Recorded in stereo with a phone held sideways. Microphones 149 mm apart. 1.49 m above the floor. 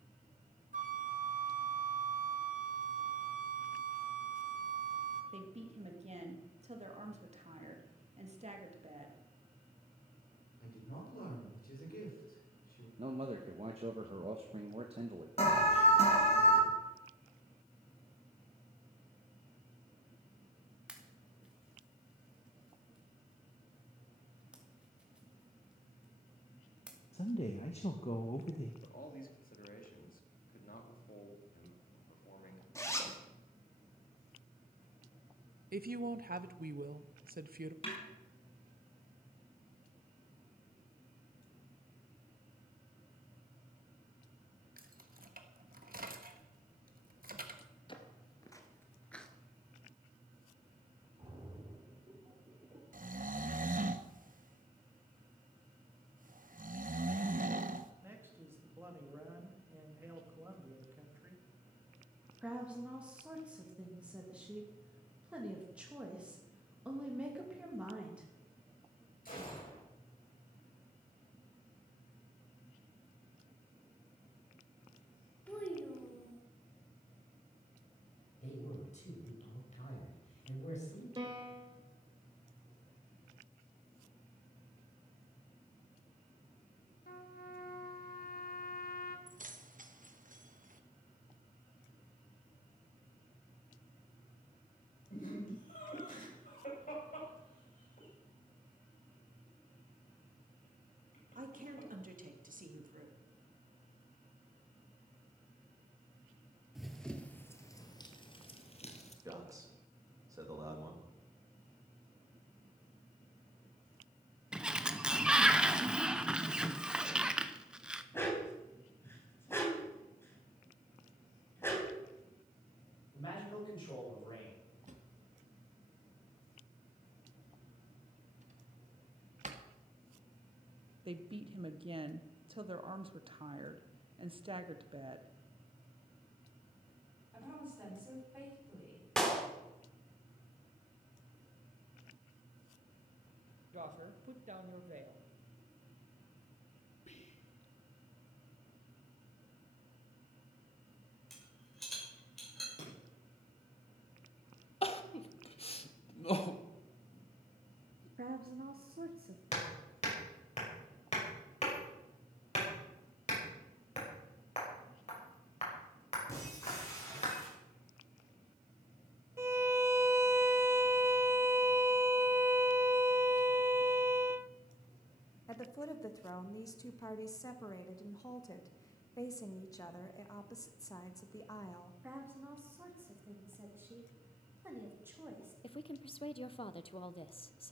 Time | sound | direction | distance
0.7 | a flute | 60° right (ahead or behind) | 2.0 m
5.3 | a woman speaking | 50° right (ahead or behind) | 2.5 m
10.6 | a woman speaking | 85° left | 6 m
13.0 | a man speaking | 40° right (ahead or behind) | 1.2 m
15.4 | an alarm | 45° left (ahead or behind) | 4 m
20.9 | a pop | 5° right (ahead or behind) | 2.5 m
27.1 | a man speaking | 45° left (ahead or behind) | 1.2 m
28.8 | a man speaking | 70° left (ahead or behind) | 2.5 m
32.8 | a zipper | 20° left (ahead or behind) | 2 m
35.7 | a woman speaking | 75° right (ahead or behind) | 0.9 m
37.8 | a snare drum | 35° left (ahead or behind) | 5 m
44.8 | keys jangling | 75° right (ahead or behind) | 1.5 m
47.9 | footsteps | 35° left (ahead or behind) | 1.7 m
51.2 | a splash | 35° right (ahead or behind) | 4.5 m
52.9 | snoring | 65° right (ahead or behind) | 0.9 m
58.0 | a man speaking | 15° right (ahead or behind) | 3 m
62.4 | a woman speaking | 10° right (ahead or behind) | 2.5 m
69.2 | a gunshot | 70° left (ahead or behind) | 8 m
75.5 | a child speaking | 10° left (ahead or behind) | 4 m
78.4 | a man speaking | 50° left (ahead or behind) | 7 m
81.2 | a piano | 30° right (ahead or behind) | 3 m
87.1 | a trumpet | 80° left | 2 m
89.3 | keys jangling | 60° right (ahead or behind) | 1.1 m
95.1 | laughter | 65° left (ahead or behind) | 8.5 m
101.3 | a woman speaking | 60° right (ahead or behind) | 2.5 m
106.8 | running footsteps | 5° right (ahead or behind) | 1.7 m
109.2 | a man speaking | 20° right (ahead or behind) | 3 m
114.5 | a sliding door | 5° right (ahead or behind) | 0.9 m
118.1 | a dog barking | 15° left (ahead or behind) | 3 m
123.1 | a man speaking | 30° left (ahead or behind) | 8.5 m
124.9 | a drawer | 55° right (ahead or behind) | 1.4 m
131.1 | a woman speaking | 35° right (ahead or behind) | 1.1 m
137.3 | a woman speaking | 15° right (ahead or behind) | 8 m
139.2 | a clap | 5° left (ahead or behind) | 3 m
143.7 | a woman speaking | 55° right (ahead or behind) | 1.5 m
147.1 | whispering | 50° left (ahead or behind) | 1.1 m
151.3 | a rattle | centre (ahead or behind) | 6.5 m
152.8 | breaking glass | 45° left (ahead or behind) | 9.5 m
154.8 | crying | 40° left (ahead or behind) | 1.1 m
158.2 | a woman speaking | 85° right | 0.9 m
159.5 | hammering | 50° left (ahead or behind) | 5.5 m
166.3 | breaking glass | 20° left (ahead or behind) | 7.5 m
169.4 | a violin | 20° right (ahead or behind) | 0.6 m
175.5 | a woman speaking | 25° left (ahead or behind) | 1.6 m
182.0 | a woman speaking | 15° right (ahead or behind) | 3.5 m
185.6 | a woman speaking | 35° left (ahead or behind) | 0.8 m